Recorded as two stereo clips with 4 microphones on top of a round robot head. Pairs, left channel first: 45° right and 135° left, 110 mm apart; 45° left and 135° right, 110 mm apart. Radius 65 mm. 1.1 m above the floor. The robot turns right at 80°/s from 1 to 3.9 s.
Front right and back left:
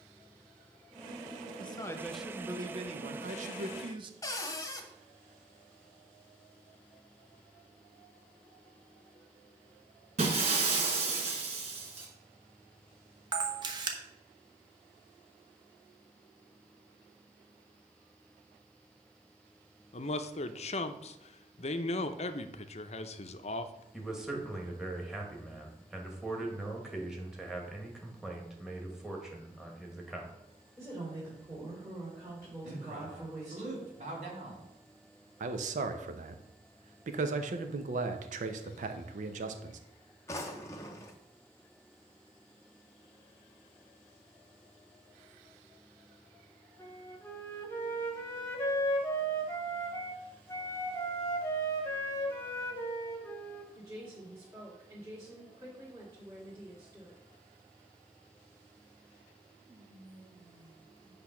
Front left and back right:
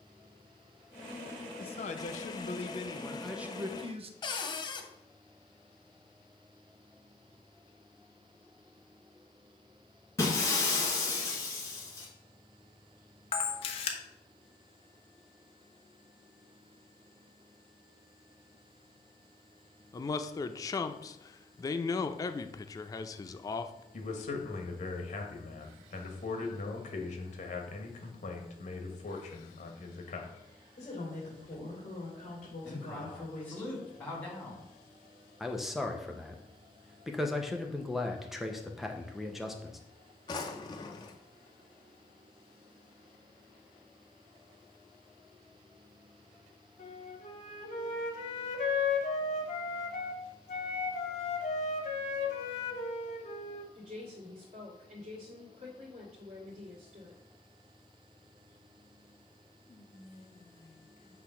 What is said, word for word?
Besides, I shouldn't believe anyone. I should refuse. Unless they're chumps, they know every pitcher has his off. He was certainly a very happy man, and afforded no occasion to have any complaint made of fortune on his account. Is it only the poor who are accountable to God for wasting? Salute, bow down. I was sorry for that, because I should have been glad to trace the patent readjustments. Jason he spoke, and Jason quickly went to where Medea stood.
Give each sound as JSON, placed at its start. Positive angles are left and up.
{"t": 1.6, "sound": "a man speaking", "azimuth_deg": 0, "distance_m": 0.8}
{"t": 4.2, "sound": "a cupboard door", "azimuth_deg": 10, "distance_m": 1.1}
{"t": 10.2, "sound": "breaking glass", "azimuth_deg": 110, "distance_m": 1.7}
{"t": 13.3, "sound": "a camera shutter", "azimuth_deg": 85, "distance_m": 1.0}
{"t": 19.9, "sound": "a man speaking", "azimuth_deg": -15, "distance_m": 0.6}
{"t": 23.9, "sound": "a man speaking", "azimuth_deg": 50, "distance_m": 1.6}
{"t": 30.8, "sound": "a woman speaking", "azimuth_deg": 75, "distance_m": 4.0}
{"t": 32.6, "sound": "a man speaking", "azimuth_deg": 120, "distance_m": 3.0}
{"t": 35.4, "sound": "a man speaking", "azimuth_deg": 135, "distance_m": 0.8}
{"t": 40.3, "sound": "a drawer", "azimuth_deg": 10, "distance_m": 0.6}
{"t": 46.8, "sound": "a flute", "azimuth_deg": 25, "distance_m": 1.2}
{"t": 53.8, "sound": "a woman speaking", "azimuth_deg": -155, "distance_m": 1.9}
{"t": 59.7, "sound": "whispering", "azimuth_deg": 90, "distance_m": 1.7}